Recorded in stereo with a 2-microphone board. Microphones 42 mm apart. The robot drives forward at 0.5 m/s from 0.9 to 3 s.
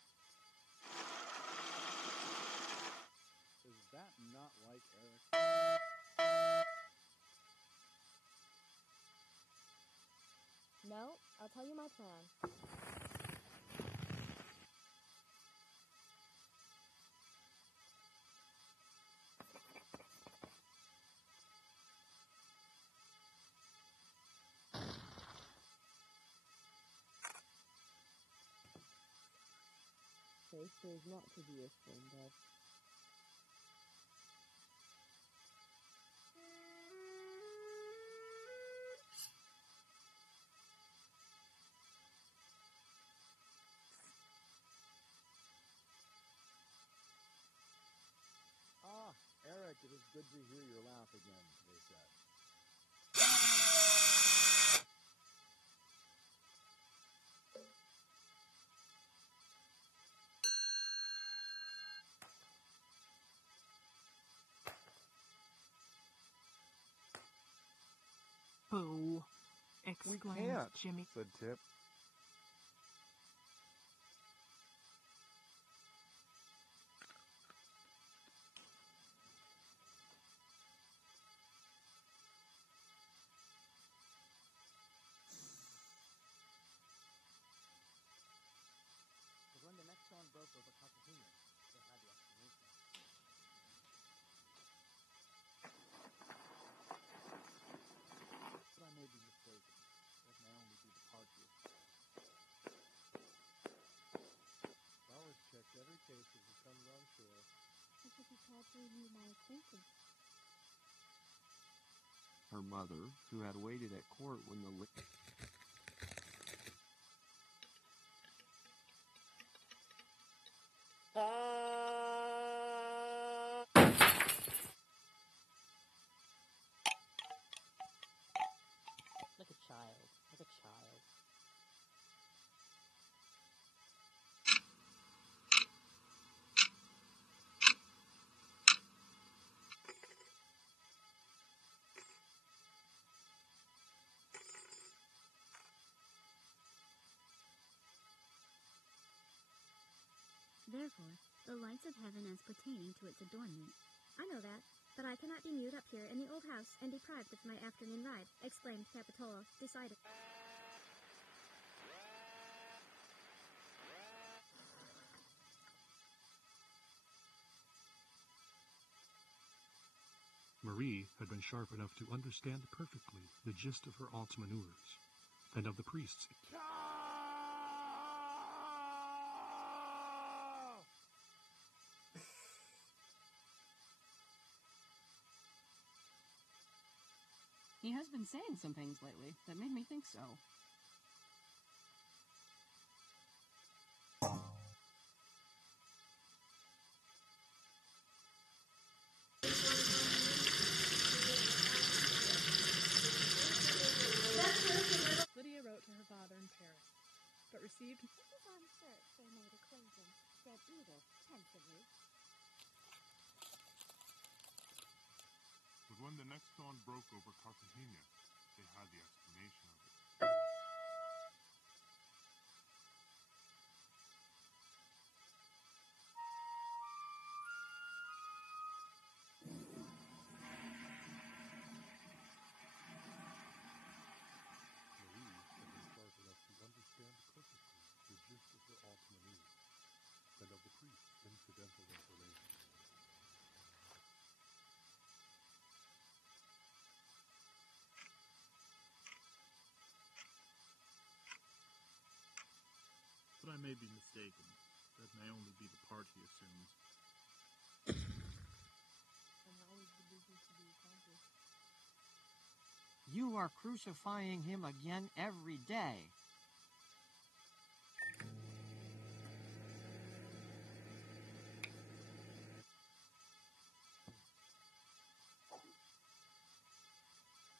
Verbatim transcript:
Is that not like Eric? No, I'll tell you my plan. Taste is not to be ashamed of. Ah, Eric, it is good to hear your laugh again, they said. Boo! Exclaimed Jimmy. Said Tip. But when the next song broke over Cartagena, they had the explanation. I may be mistaken. That may only be the part view. Bowers checks every case as he comes on shore. Because he tried to renew my acquaintance. Her mother, who had waited at court when the li- Like a child, like a child. Therefore, the lights of heaven as pertaining to its adornment. I know that. But I cannot be mewed up here in the old house and deprived of my afternoon ride, exclaimed Capitola, decided. Marie had been sharp enough to understand perfectly the gist of her aunt's maneuvers, and of the priest's. He has been saying some things lately that made me think so. Lydia wrote to her father in Paris, but received... It was on search they made acquaintance, said Edith pensively. But when the next dawn broke over Cartagena, they had the explanation of it. Marie had been sharp enough to understand perfectly the gist of her aunt's maneuvers, and of the priest's incidental information. But I may be mistaken. That may only be the part he assumes. And how is the business to be accomplished? You are crucifying him again every day.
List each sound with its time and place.
3.6 s a man speaking: 25° left (ahead or behind)
5.3 s a fire alarm: 15° left (ahead or behind)
10.8 s a woman speaking: 35° left (ahead or behind)
12.4 s footsteps: 85° left; by 14.7 s 45° left (ahead or behind)
19.4 s writing: 50° right (ahead or behind)
24.7 s an explosion: 15° right (ahead or behind)
27.2 s a camera shutter: 70° right (ahead or behind)
28.6 s a squeak: 5° right (ahead or behind)
30.5 s a woman speaking: 70° right (ahead or behind)
36.4 s a flute: 45° left (ahead or behind)
39.1 s cutlery clinking: 30° right (ahead or behind)
43.9 s tape being pulled: 50° right (ahead or behind)
48.8 s a man speaking: 5° left (ahead or behind)
53.1 s a drill: 15° left (ahead or behind)
57.5 s a cowbell: 20° right (ahead or behind)
60.4 s a chime: 20° left (ahead or behind)
62.2 s breaking glass: 65° right (ahead or behind)
68.7 s a woman speaking: 35° left (ahead or behind)
70.0 s a man speaking: 10° right (ahead or behind)
77.0 s chewing: 30° left (ahead or behind)
78.6 s a squeak: 60° right (ahead or behind)
85.3 s laughter: 20° right (ahead or behind)
89.5 s a man speaking: 30° right (ahead or behind)
92.9 s a squeak: 5° left (ahead or behind)
95.6 s a zipper: 60° left (ahead or behind)
98.8 s a man speaking: 50° right (ahead or behind)
101.7 s a clap: 50° right (ahead or behind)
105.1 s a man speaking: 45° right (ahead or behind)
108.0 s a woman speaking: 65° left (ahead or behind)
112.5 s a man speaking: 10° left (ahead or behind)
115.0 s a crack: 5° right (ahead or behind)
117.6 s a clink: 25° left (ahead or behind)
121.2 s singing: 5° left (ahead or behind)
123.8 s breaking glass: 5° right (ahead or behind)
126.8 s a chime: 10° left (ahead or behind)
129.4 s a man speaking: 15° right (ahead or behind)
134.5 s ticking: 15° left (ahead or behind)
139.8 s cutlery clinking: 15° left (ahead or behind)
145.5 s a camera shutter: 20° left (ahead or behind)
150.7 s a woman speaking: 20° right (ahead or behind)
154.2 s a woman speaking: 60° left (ahead or behind)
160.1 s a phone buzzing: 40° right (ahead or behind)
164.5 s a running tap: 60° left (ahead or behind)
170.6 s a man speaking: 30° right (ahead or behind)
176.4 s a scream: 40° right (ahead or behind)
182.1 s breathing: 10° left (ahead or behind)
187.8 s a woman speaking: 20° right (ahead or behind)
194.2 s a clunk: 65° right (ahead or behind)
199.4 s frying: 10° left (ahead or behind)
205.3 s a woman speaking: 15° right (ahead or behind)
208.2 s a woman speaking: 55° right (ahead or behind)
212.6 s a crack: 20° right (ahead or behind)
215.9 s a man speaking: 20° right (ahead or behind)
220.2 s a piano: 40° left (ahead or behind)
226.2 s a flute: 35° right (ahead or behind)
229.4 s a toilet flushing: 35° right (ahead or behind)
235.0 s a man speaking: 55° right (ahead or behind)
241.9 s keys jangling: 20° right (ahead or behind)
248.0 s ticking: 30° right (ahead or behind)
253.4 s a man speaking: 50° right (ahead or behind)
257.9 s a pop: 30° right (ahead or behind)
259.4 s a woman speaking: 20° right (ahead or behind)
263.1 s a man speaking: 10° left (ahead or behind)
268.0 s a microwave: 70° right (ahead or behind)
271.6 s a finger snap: 35° right (ahead or behind)
274.1 s an explosion: 35° left (ahead or behind)
275.5 s a whoosh: 60° left (ahead or behind)